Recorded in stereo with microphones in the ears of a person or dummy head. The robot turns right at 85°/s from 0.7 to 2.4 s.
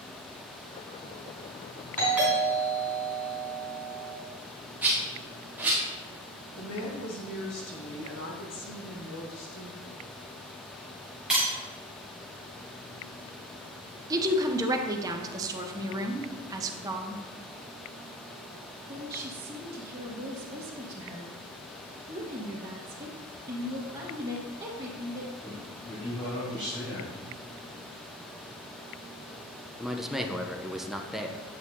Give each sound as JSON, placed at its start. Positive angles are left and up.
{"t": 2.0, "sound": "a doorbell", "azimuth_deg": 170, "distance_m": 4.0}
{"t": 4.8, "sound": "a rattle", "side_deg": -10, "distance_m": 2.0}
{"t": 6.6, "sound": "a woman speaking", "side_deg": 65, "distance_m": 1.7}
{"t": 11.3, "sound": "breaking glass", "side_deg": 0, "distance_m": 4.0}
{"t": 14.1, "sound": "a woman speaking", "side_deg": -15, "distance_m": 0.8}
{"t": 18.9, "sound": "a woman speaking", "side_deg": -30, "distance_m": 1.3}
{"t": 25.4, "sound": "a man speaking", "side_deg": 15, "distance_m": 2.5}
{"t": 29.8, "sound": "a man speaking", "side_deg": 0, "distance_m": 0.5}